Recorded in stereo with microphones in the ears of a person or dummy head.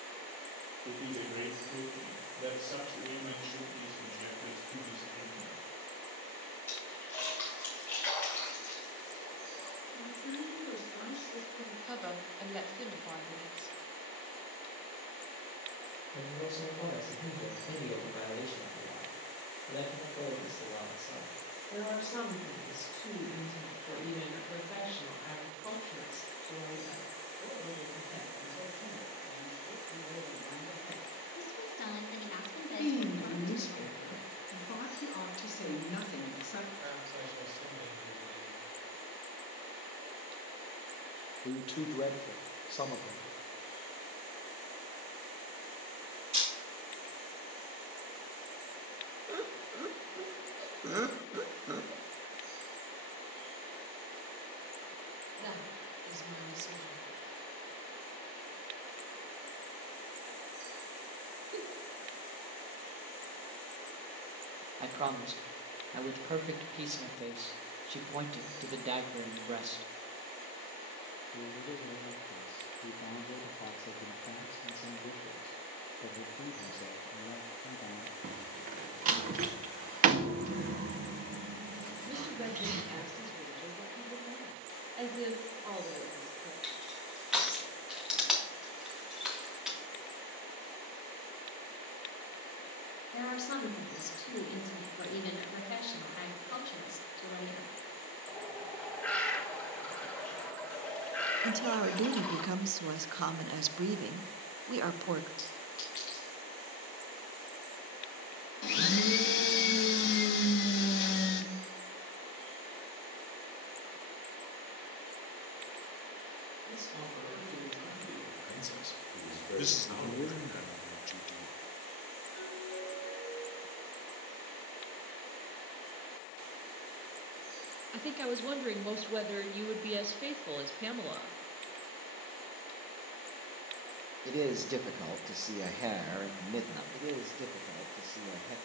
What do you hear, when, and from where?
0.8 s a woman speaking: 20° right (ahead or behind), 1.5 m; by 5.5 s 40° right (ahead or behind), 5.5 m
6.7 s a splash: 15° left (ahead or behind), 3 m
9.9 s a woman speaking: 80° left, 3.5 m
11.8 s a woman speaking: 10° right (ahead or behind), 1.7 m
16.1 s a man speaking: 25° left (ahead or behind), 4 m
21.7 s a woman speaking: 10° left (ahead or behind), 3 m
27.4 s a man speaking: 10° right (ahead or behind), 4.5 m
31.4 s a woman speaking: 60° left (ahead or behind), 1.8 m
32.8 s a woman speaking: 60° left (ahead or behind), 1.9 m
36.8 s a man speaking: 65° right (ahead or behind), 3 m
41.4 s a man speaking: 30° left (ahead or behind), 0.9 m
46.3 s a camera shutter: 30° right (ahead or behind), 3 m
49.3 s laughter: 20° right (ahead or behind), 0.7 m
55.4 s a woman speaking: 70° right (ahead or behind), 4 m
61.5 s a giggle: 60° right (ahead or behind), 2 m
64.8 s a man speaking: 35° right (ahead or behind), 1.0 m
71.3 s a man speaking: 35° left (ahead or behind), 0.5 m
78.2 s a door slam: 45° right (ahead or behind), 0.7 m
82.1 s a woman speaking: 35° right (ahead or behind), 1.6 m
86.6 s crushing: centre (ahead or behind), 2.0 m
93.1 s a woman speaking: 70° left (ahead or behind), 1.8 m
98.3 s a bird: 5° left (ahead or behind), 1.4 m
101.4 s a woman speaking: 85° right, 0.6 m
105.4 s a clink: 25° left (ahead or behind), 5.5 m
108.6 s a blender: 55° left (ahead or behind), 1.3 m
116.7 s a man speaking: 50° right (ahead or behind), 4.5 m
118.3 s a man speaking: 85° left, 2.5 m
119.6 s a man speaking: 35° left (ahead or behind), 0.6 m
122.3 s a doorbell: 70° left (ahead or behind), 3.5 m
127.9 s a woman speaking: 10° right (ahead or behind), 0.7 m
134.2 s a man speaking: 15° right (ahead or behind), 0.6 m
136.9 s a man speaking: 40° right (ahead or behind), 0.5 m